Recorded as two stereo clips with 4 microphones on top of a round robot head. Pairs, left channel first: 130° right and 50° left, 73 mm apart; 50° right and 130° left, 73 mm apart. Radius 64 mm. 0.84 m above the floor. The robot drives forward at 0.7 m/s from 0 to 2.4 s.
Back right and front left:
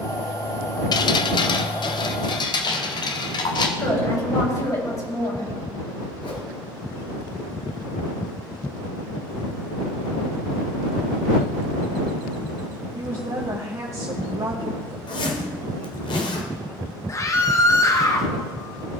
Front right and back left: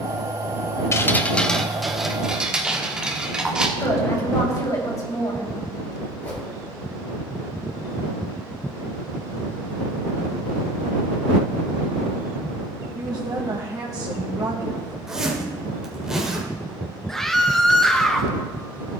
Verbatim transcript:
Good, and walk through it once more. He was then a handsome rocket.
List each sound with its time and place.
0.9 s dripping: 105° right, 0.7 m; by 3.7 s 150° right, 1.4 m
3.8 s a woman speaking: 90° right, 5.5 m
6.2 s a whoosh: 120° right, 3 m
12.9 s a woman speaking: 95° left, 1.3 m
15.1 s a zipper: 145° right, 2.0 m
17.1 s a scream: 130° right, 0.8 m